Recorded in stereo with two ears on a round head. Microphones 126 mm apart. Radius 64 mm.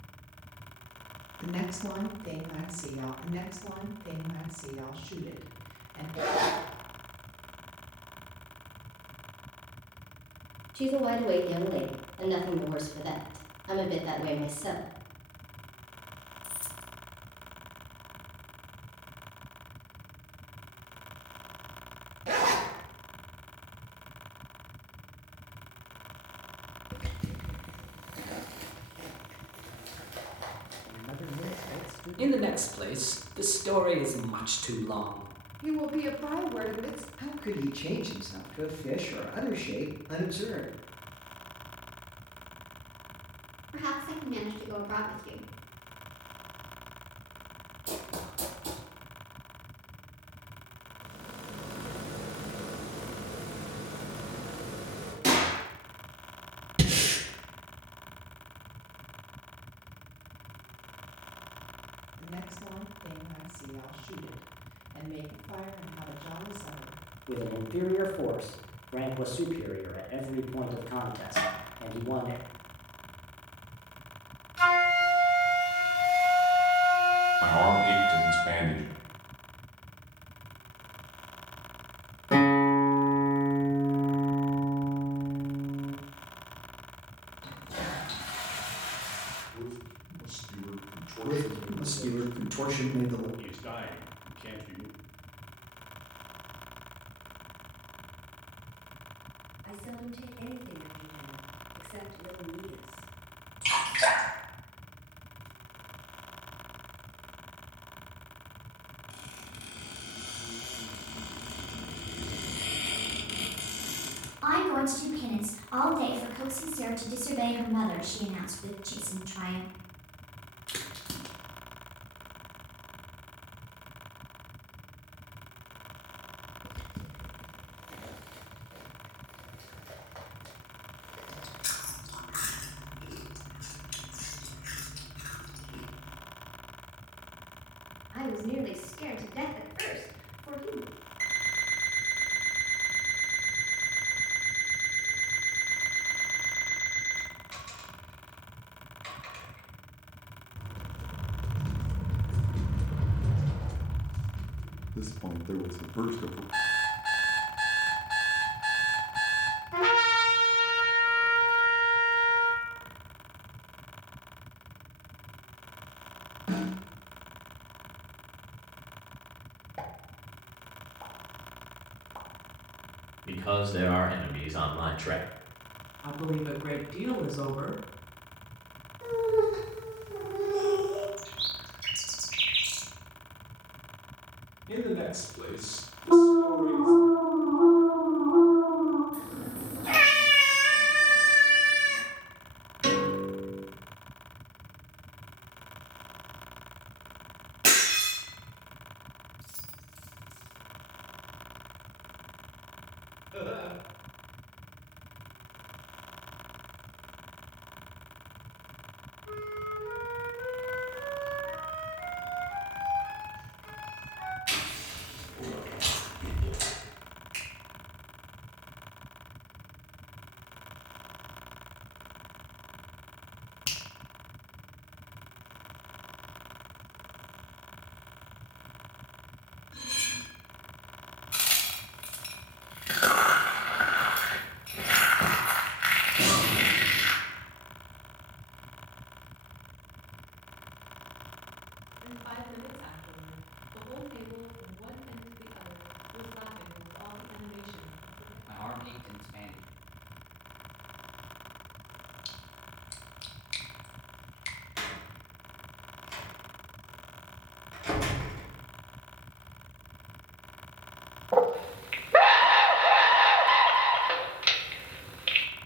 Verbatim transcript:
The next line, thing I see, I'll, the next line, thing I see, I'll shoot it. And she's a wide awake young lady, and nothing the worse for that. I'm a bit that way myself. In the next place, the story is much too long. He will be a byword of it. How could he change himself to a fish or other shape unobserved? Perhaps I can manage to go abroad with you. Next one thing I see, I'll shoot it, and make a fire and have a jolly supper. With an inferior force, Frank was superior at every point of contest, and he won it. My arm ached and it's bandaged. Muscular contortion made the whole. He's dying. Can't you? I seldom take anything that you have, except little Mia's. I'm going to do penance all day for coaxing Sarah to disobey her mother, she announced with chastened triumph. I was nearly scared to death at first, for he... At this point, there was a burst of... Because there are enemies on my track. I believe a great deal is over. In the next place, the story is...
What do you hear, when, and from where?
1.4 s a woman speaking: 20° left (ahead or behind), 1.0 m; by 3.1 s 50° right (ahead or behind), 2 m
3.2 s a woman speaking: 70° right (ahead or behind), 2 m
6.2 s a zipper: 55° right (ahead or behind), 1.8 m
10.8 s a woman speaking: 35° right (ahead or behind), 1.5 m
16.4 s keys jangling: 35° left (ahead or behind), 0.6 m
22.3 s a zipper: 50° right (ahead or behind), 0.5 m
26.9 s footsteps: 10° left (ahead or behind), 0.8 m; by 31.9 s 55° right (ahead or behind), 2.5 m
30.9 s a man speaking: 45° left (ahead or behind), 0.6 m
32.2 s a man speaking: 35° right (ahead or behind), 0.8 m
35.6 s a woman speaking: 10° right (ahead or behind), 1.1 m
37.2 s a man speaking: 10° left (ahead or behind), 1.1 m
43.7 s a woman speaking: 45° right (ahead or behind), 1.4 m
47.9 s running footsteps: 55° right (ahead or behind), 1.0 m
51.0 s a rattle: 45° right (ahead or behind), 2.0 m
55.2 s a gunshot: 55° right (ahead or behind), 1.9 m
56.8 s breathing: 40° right (ahead or behind), 0.5 m
62.2 s a woman speaking: 40° right (ahead or behind), 1.5 m
67.3 s a man speaking: 55° left (ahead or behind), 0.9 m
71.4 s tapping: 65° right (ahead or behind), 1.1 m
74.6 s a flute: centre (ahead or behind), 1.1 m
77.4 s a man speaking: 35° right (ahead or behind), 1.1 m
82.3 s a guitar: 25° left (ahead or behind), 1.6 m
87.4 s a toilet flushing: 40° left (ahead or behind), 0.9 m
89.5 s a man speaking: 10° right (ahead or behind), 2.0 m
91.2 s a man speaking: 30° right (ahead or behind), 1.3 m
93.4 s a man speaking: 5° left (ahead or behind), 1.0 m
99.6 s a woman speaking: 60° right (ahead or behind), 2.5 m
103.6 s dripping: 10° right (ahead or behind), 2 m
109.1 s a squeak: 75° left (ahead or behind), 0.7 m
114.4 s a woman speaking: 25° right (ahead or behind), 1.7 m
120.7 s a crack: 5° left (ahead or behind), 0.7 m
126.6 s footsteps: 35° left (ahead or behind), 0.7 m; by 131.8 s 20° right (ahead or behind), 3 m
131.3 s chewing: 60° left (ahead or behind), 1.1 m
138.1 s a woman speaking: 5° right (ahead or behind), 2.5 m
139.8 s a finger snap: 30° left (ahead or behind), 0.9 m
141.2 s an alarm clock: 20° left (ahead or behind), 0.7 m
147.5 s a dropped coin: 5° right (ahead or behind), 2.5 m
150.6 s a rattle: 5° right (ahead or behind), 0.9 m
154.9 s a man speaking: 15° left (ahead or behind), 0.5 m
156.5 s an alarm clock: 5° right (ahead or behind), 2.5 m
159.7 s a trumpet: 25° left (ahead or behind), 1.0 m
166.5 s a snare drum: 35° right (ahead or behind), 2.5 m
169.8 s a pop: 5° left (ahead or behind), 0.8 m
173.2 s a man speaking: 10° right (ahead or behind), 2.5 m
176.0 s a woman speaking: 10° left (ahead or behind), 1.9 m
179.0 s laughter: 25° right (ahead or behind), 1.4 m
181.2 s a bird: 35° right (ahead or behind), 0.9 m
184.7 s a man speaking: 55° left (ahead or behind), 1.0 m
186.1 s an alarm: 45° right (ahead or behind), 2.5 m
189.1 s a cat meowing: 10° right (ahead or behind), 1.6 m
192.8 s a piano: 75° right (ahead or behind), 1.2 m
197.6 s breaking glass: 75° right (ahead or behind), 2.5 m
199.4 s keys jangling: centre (ahead or behind), 1.4 m
203.3 s laughter: centre (ahead or behind), 1.9 m
209.2 s a flute: 15° right (ahead or behind), 1.7 m
214.5 s chewing: 50° right (ahead or behind), 2 m
217.3 s a finger snap: 50° right (ahead or behind), 1.7 m
223.7 s a finger snap: 40° left (ahead or behind), 0.5 m
229.7 s cutlery clinking: 25° left (ahead or behind), 1.4 m
231.3 s a crack: 10° left (ahead or behind), 0.6 m
236.2 s an explosion: 70° right (ahead or behind), 2.5 m
242.0 s a woman speaking: 60° right (ahead or behind), 1.7 m
248.5 s a man speaking: 20° left (ahead or behind), 1.6 m
252.2 s a splash: 40° left (ahead or behind), 0.5 m
254.8 s a door slam: 5° right (ahead or behind), 1.3 m
261.3 s a scream: 10° right (ahead or behind), 0.5 m